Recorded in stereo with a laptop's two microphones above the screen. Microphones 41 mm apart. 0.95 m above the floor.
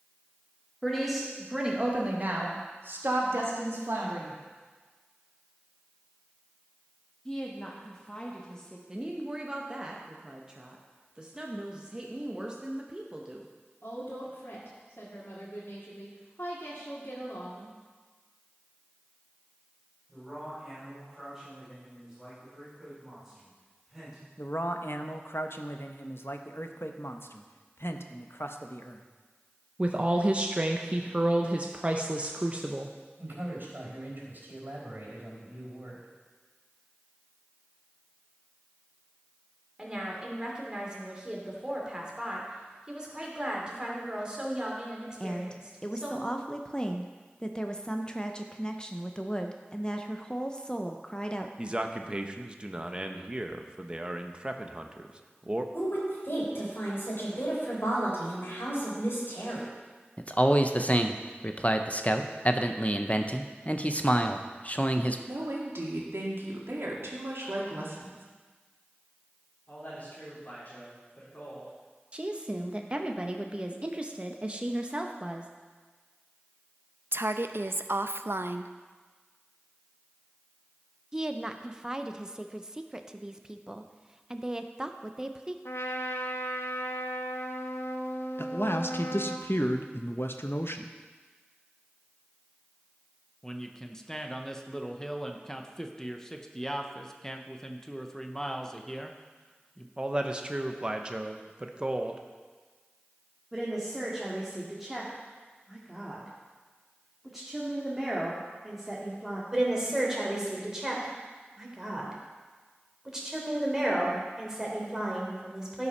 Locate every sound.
0.8 s a woman speaking: 5° left (ahead or behind), 1.3 m; by 4.3 s 75° right (ahead or behind), 2.5 m
7.2 s a woman speaking: 20° left (ahead or behind), 1.4 m
8.9 s a woman speaking: 20° right (ahead or behind), 1.0 m
13.8 s a woman speaking: 70° left (ahead or behind), 2 m
20.1 s a man speaking: 5° right (ahead or behind), 5.5 m
24.4 s a man speaking: 70° left (ahead or behind), 0.8 m
29.8 s a woman speaking: 30° right (ahead or behind), 0.5 m
33.2 s a man speaking: 45° right (ahead or behind), 4.5 m
39.8 s a woman speaking: 20° right (ahead or behind), 2.5 m
45.2 s a woman speaking: 20° left (ahead or behind), 0.5 m
51.6 s a man speaking: 25° right (ahead or behind), 0.6 m
55.7 s a woman speaking: 60° left (ahead or behind), 3.5 m
60.2 s a man speaking: 35° left (ahead or behind), 0.6 m
65.3 s a woman speaking: 70° right (ahead or behind), 1.9 m
69.7 s a man speaking: 35° left (ahead or behind), 3 m
72.1 s a woman speaking: 25° right (ahead or behind), 0.7 m
77.1 s a woman speaking: 65° right (ahead or behind), 0.5 m
81.1 s a woman speaking: 15° right (ahead or behind), 0.5 m
85.7 s a trumpet: 75° left (ahead or behind), 0.7 m
88.4 s a man speaking: 65° left (ahead or behind), 0.5 m
93.4 s a man speaking: 15° left (ahead or behind), 0.6 m
100.0 s a man speaking: 25° right (ahead or behind), 0.7 m
103.5 s a woman speaking: 5° right (ahead or behind), 1.8 m
109.5 s a woman speaking: 10° right (ahead or behind), 3 m